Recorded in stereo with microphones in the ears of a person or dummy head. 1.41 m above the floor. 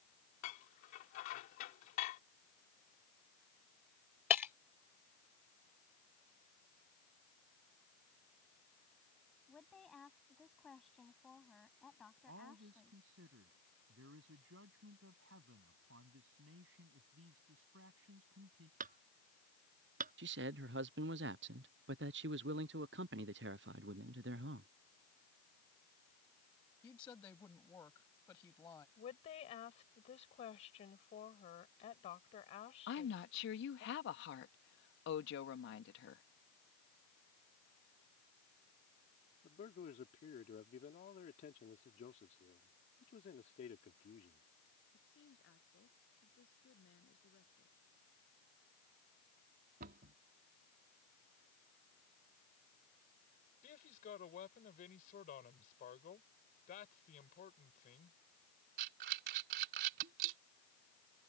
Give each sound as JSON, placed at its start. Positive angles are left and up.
{"t": 0.4, "sound": "dishes clattering", "side_deg": 45}
{"t": 4.3, "sound": "breaking glass", "side_deg": 5}
{"t": 9.5, "sound": "a woman speaking", "side_deg": -5}
{"t": 12.3, "sound": "a man speaking", "side_deg": -85}
{"t": 18.8, "sound": "a clunk", "side_deg": -45}
{"t": 20.2, "sound": "a man speaking", "side_deg": -60}
{"t": 26.8, "sound": "a woman speaking", "side_deg": 30}
{"t": 29.0, "sound": "a woman speaking", "side_deg": 35}
{"t": 32.9, "sound": "a woman speaking", "side_deg": 85}
{"t": 39.4, "sound": "a man speaking", "side_deg": 40}
{"t": 44.9, "sound": "a woman speaking", "side_deg": 90}
{"t": 49.8, "sound": "a cupboard door", "side_deg": -50}
{"t": 53.6, "sound": "a man speaking", "side_deg": 60}
{"t": 58.8, "sound": "breathing", "side_deg": -50}